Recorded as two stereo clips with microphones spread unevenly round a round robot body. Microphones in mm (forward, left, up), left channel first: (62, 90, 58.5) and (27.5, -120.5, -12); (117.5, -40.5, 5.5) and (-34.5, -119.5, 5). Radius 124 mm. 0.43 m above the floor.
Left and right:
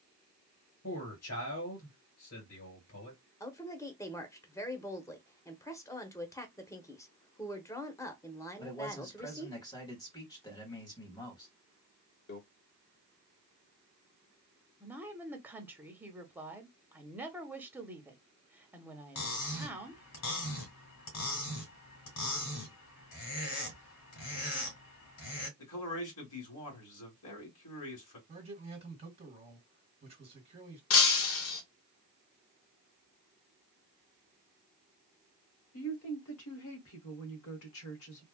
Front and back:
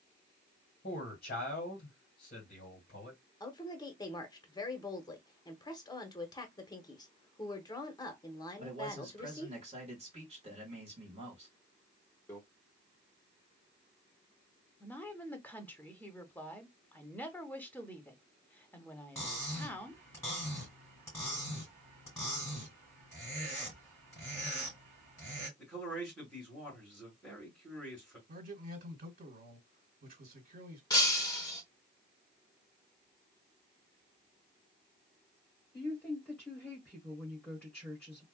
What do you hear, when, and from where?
0.8 s a man speaking: 65° left, 2.5 m
3.4 s a woman speaking: 15° right, 0.8 m
8.6 s a man speaking: 165° left, 1.4 m
12.3 s a microwave: 90° left, 1.0 m
14.8 s a woman speaking: 50° right, 0.9 m
19.1 s cutlery clinking: 105° left, 2 m
25.6 s a man speaking: 110° left, 2 m
28.3 s a man speaking: 140° right, 1.6 m
30.9 s breaking glass: 90° left, 0.7 m
35.7 s a woman speaking: 110° left, 1.5 m